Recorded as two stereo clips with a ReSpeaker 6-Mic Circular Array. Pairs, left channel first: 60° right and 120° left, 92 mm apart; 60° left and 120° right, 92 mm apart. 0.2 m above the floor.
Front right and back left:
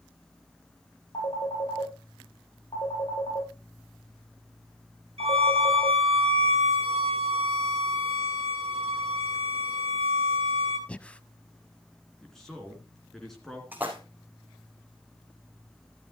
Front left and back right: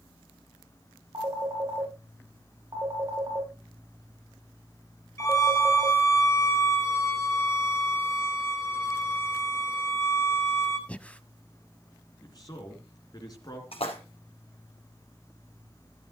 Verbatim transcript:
If so, it is proper.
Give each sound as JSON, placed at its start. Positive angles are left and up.
{"t": 1.1, "sound": "a phone ringing", "azimuth_deg": -75, "distance_m": 4.0}
{"t": 5.2, "sound": "a violin", "azimuth_deg": 120, "distance_m": 2.5}
{"t": 10.9, "sound": "breathing", "azimuth_deg": 0, "distance_m": 0.5}
{"t": 12.2, "sound": "a man speaking", "azimuth_deg": 25, "distance_m": 3.0}
{"t": 13.7, "sound": "a splash", "azimuth_deg": 50, "distance_m": 2.5}